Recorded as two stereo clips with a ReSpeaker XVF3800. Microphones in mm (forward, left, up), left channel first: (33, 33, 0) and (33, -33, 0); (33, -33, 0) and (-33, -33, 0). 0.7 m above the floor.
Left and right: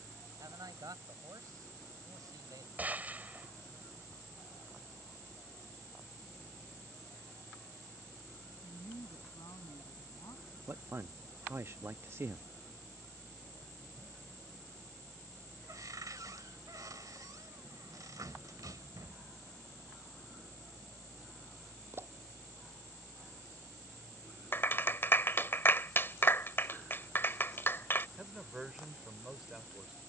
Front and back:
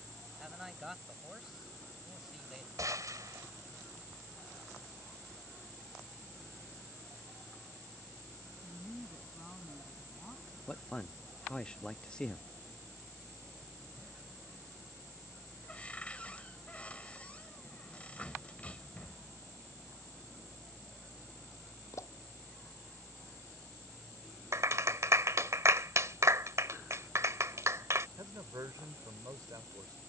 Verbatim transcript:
Haven't I got the horse? We'll see you later. What fun. How I should like to see him. Has an aversion for most outdoor sports.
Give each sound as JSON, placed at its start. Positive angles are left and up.
{"t": 0.4, "sound": "a man speaking", "azimuth_deg": -95}
{"t": 2.8, "sound": "a gunshot", "azimuth_deg": -155}
{"t": 8.6, "sound": "a woman speaking", "azimuth_deg": 85}
{"t": 10.7, "sound": "a man speaking", "azimuth_deg": -70}
{"t": 15.7, "sound": "a cupboard door", "azimuth_deg": -70}
{"t": 21.9, "sound": "a pop", "azimuth_deg": -40}
{"t": 24.5, "sound": "a clap", "azimuth_deg": 140}
{"t": 28.2, "sound": "a man speaking", "azimuth_deg": -170}